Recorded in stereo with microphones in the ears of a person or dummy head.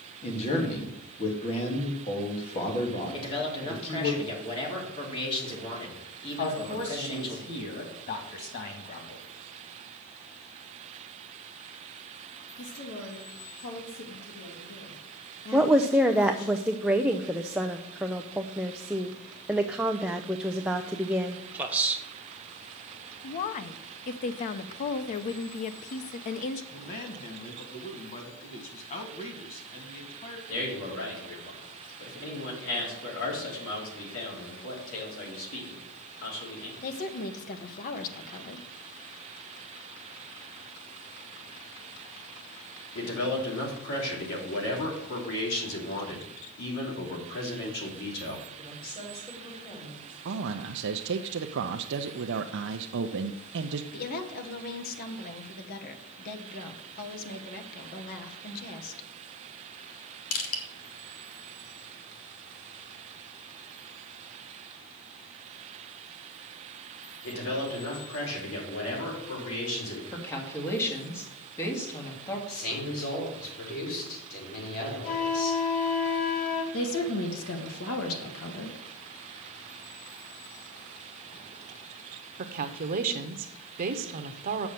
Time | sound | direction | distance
0.2 | a man speaking | 35° left (ahead or behind) | 2 m
3.1 | a man speaking | 30° left (ahead or behind) | 3.5 m
6.4 | a man speaking | 55° left (ahead or behind) | 2.5 m
12.6 | a woman speaking | 85° left | 2.5 m
15.5 | a woman speaking | 10° right (ahead or behind) | 0.5 m
21.5 | a man speaking | 10° right (ahead or behind) | 0.6 m
23.2 | a woman speaking | 45° left (ahead or behind) | 0.6 m
26.7 | a man speaking | 45° left (ahead or behind) | 1.8 m
30.5 | a man speaking | 75° left (ahead or behind) | 4 m
36.8 | a woman speaking | 50° left (ahead or behind) | 1.2 m
43.0 | a man speaking | 80° left | 3 m
48.6 | a woman speaking | 30° left (ahead or behind) | 4.5 m
50.2 | a man speaking | 70° right (ahead or behind) | 0.6 m
53.9 | a woman speaking | 50° left (ahead or behind) | 1.4 m
60.3 | crushing | 80° left | 1.7 m
67.2 | a man speaking | 85° left | 5 m
70.1 | a woman speaking | 15° left (ahead or behind) | 2.5 m
72.5 | a man speaking | 55° left (ahead or behind) | 5.5 m
75.0 | a flute | 50° left (ahead or behind) | 1.7 m
76.7 | a woman speaking | 80° left | 1.6 m
82.4 | a woman speaking | 45° right (ahead or behind) | 0.8 m